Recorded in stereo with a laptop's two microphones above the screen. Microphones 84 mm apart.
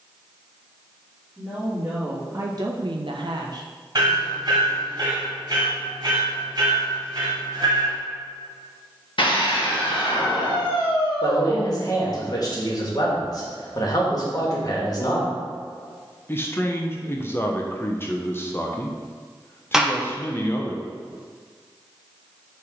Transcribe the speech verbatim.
No, no, I don't mean the hash. Well, Liam has hands with which to use his weapons, but a helpless quadruped does not. A strange, exotic creature, this Saki. To us, many other women.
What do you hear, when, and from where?
1.4 s a woman speaking: 15° right (ahead or behind), 1.9 m; by 5.0 s 20° right (ahead or behind), 2 m
4.0 s hammering: 50° right (ahead or behind), 1.8 m
9.2 s a scream: 70° left (ahead or behind), 0.8 m
11.2 s a man speaking: 45° left (ahead or behind), 1.3 m
16.3 s a man speaking: 25° left (ahead or behind), 0.8 m
19.7 s a gunshot: 5° right (ahead or behind), 1.3 m